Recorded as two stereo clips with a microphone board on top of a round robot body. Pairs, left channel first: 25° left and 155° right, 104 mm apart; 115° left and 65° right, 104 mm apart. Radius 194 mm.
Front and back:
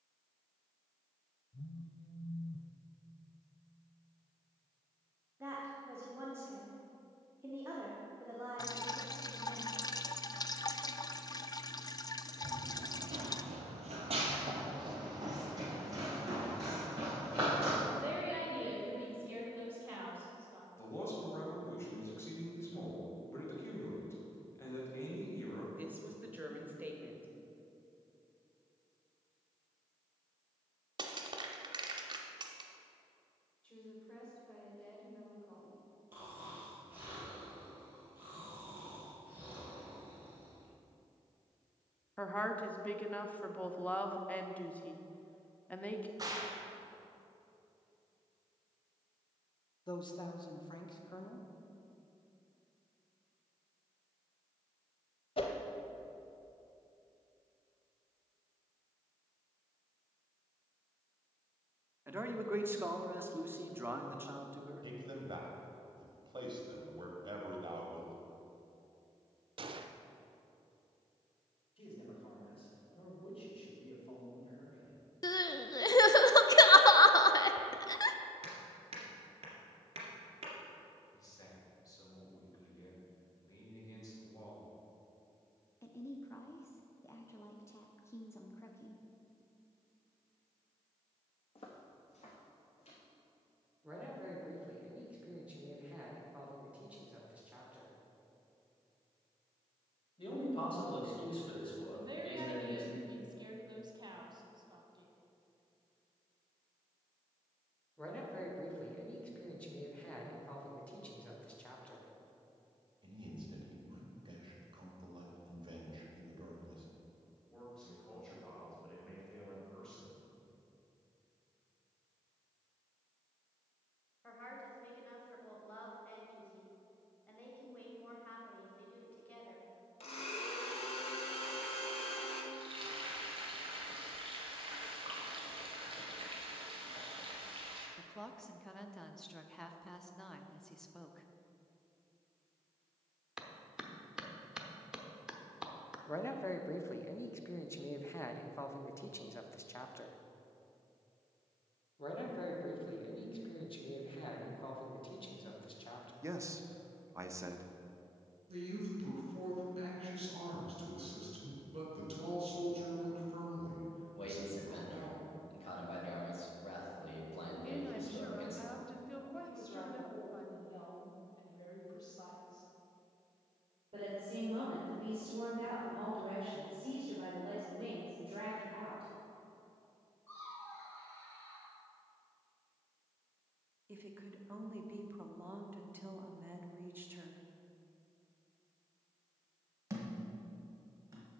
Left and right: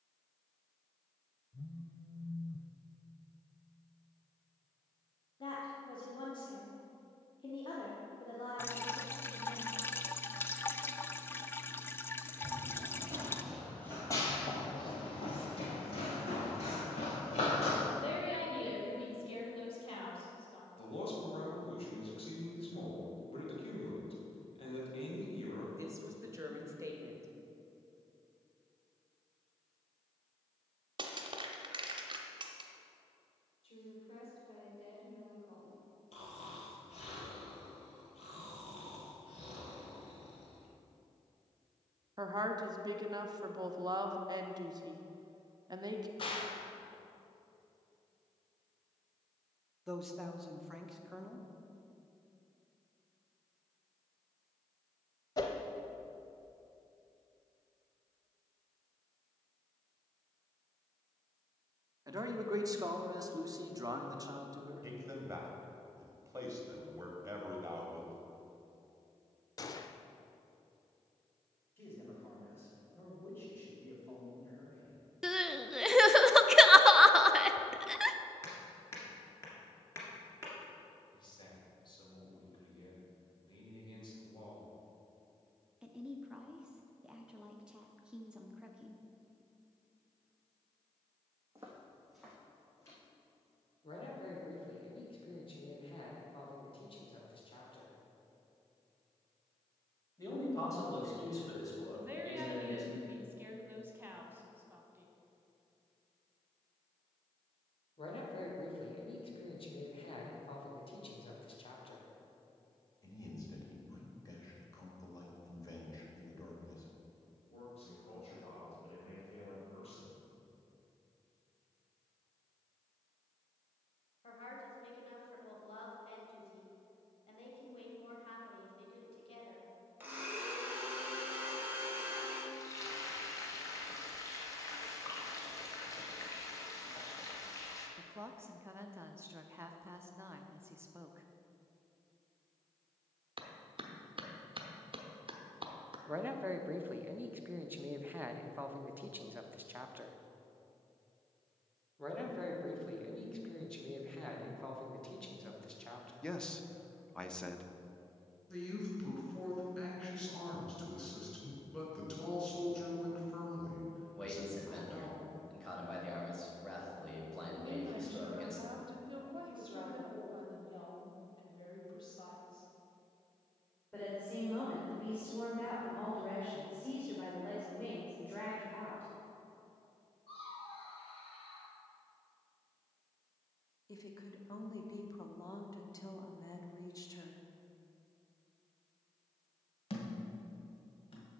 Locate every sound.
1.5 s a phone buzzing: 45° left, 0.6 m
5.4 s a woman speaking: 140° left, 1.2 m
8.6 s dripping: 50° left, 0.5 m
12.4 s running footsteps: 110° right, 0.9 m; by 17.8 s 135° left, 3 m
17.9 s a woman speaking: 135° left, 2.5 m
20.8 s a man speaking: 90° left, 2.5 m
25.8 s a woman speaking: 100° right, 1.5 m
31.0 s crushing: 110° right, 0.8 m
33.6 s a woman speaking: 100° left, 2.5 m
36.1 s snoring: 130° left, 1.8 m
42.2 s a woman speaking: 45° right, 1.0 m
46.2 s a gunshot: 150° left, 1.0 m
49.9 s a man speaking: 20° left, 1.0 m
55.4 s a whoosh: 55° left, 0.6 m
62.1 s a man speaking: 100° right, 1.0 m
64.8 s a man speaking: 135° right, 1.4 m
69.6 s a gunshot: 165° left, 0.6 m
71.8 s a man speaking: 45° left, 3 m
75.2 s crying: 15° left, 0.7 m
78.4 s hammering: 175° left, 1.9 m
81.1 s a man speaking: 75° left, 3 m
85.8 s a woman speaking: 5° left, 0.9 m
91.5 s footsteps: 5° right, 1.9 m; by 93.0 s 50° left, 2.5 m
93.8 s a man speaking: 125° left, 1.7 m
100.2 s a man speaking: 55° left, 3 m
101.9 s a woman speaking: 135° right, 1.6 m
108.0 s a man speaking: 100° left, 2 m
113.0 s a man speaking: 165° left, 2.5 m
117.5 s a man speaking: 105° left, 3 m
124.2 s a woman speaking: 95° left, 2.5 m
130.0 s a blender: 5° left, 1.7 m
132.5 s frying: 170° left, 1.6 m
138.0 s a woman speaking: 55° right, 0.9 m
143.4 s a clap: 75° right, 1.1 m
146.1 s a man speaking: 15° right, 0.9 m
152.0 s a man speaking: 30° left, 1.8 m
156.2 s a man speaking: 175° right, 0.9 m
158.5 s a man speaking: 170° right, 3 m
164.2 s a man speaking: 25° left, 2.5 m
167.6 s a woman speaking: 60° right, 1.5 m
169.4 s a woman speaking: 70° left, 3 m
173.9 s a woman speaking: 175° right, 2.5 m
180.3 s laughter: 95° left, 2.5 m
183.9 s a woman speaking: 145° left, 1.2 m
189.9 s a thud: 140° left, 1.6 m